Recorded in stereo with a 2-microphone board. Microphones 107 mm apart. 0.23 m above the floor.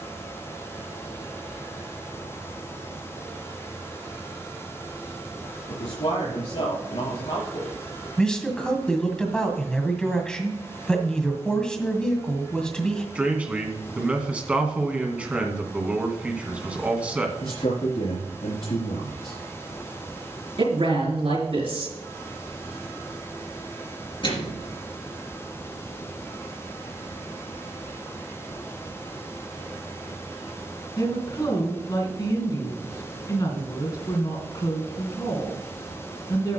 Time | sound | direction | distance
5.7 | a man speaking | 70° left (ahead or behind) | 4 m
8.2 | a man speaking | 5° left (ahead or behind) | 1.9 m
13.2 | a man speaking | 15° right (ahead or behind) | 1.9 m
17.4 | a man speaking | 65° left (ahead or behind) | 4.5 m
20.6 | a man speaking | 70° right (ahead or behind) | 4 m
24.2 | a microwave | 55° left (ahead or behind) | 3 m
31.0 | a woman speaking | 40° left (ahead or behind) | 2 m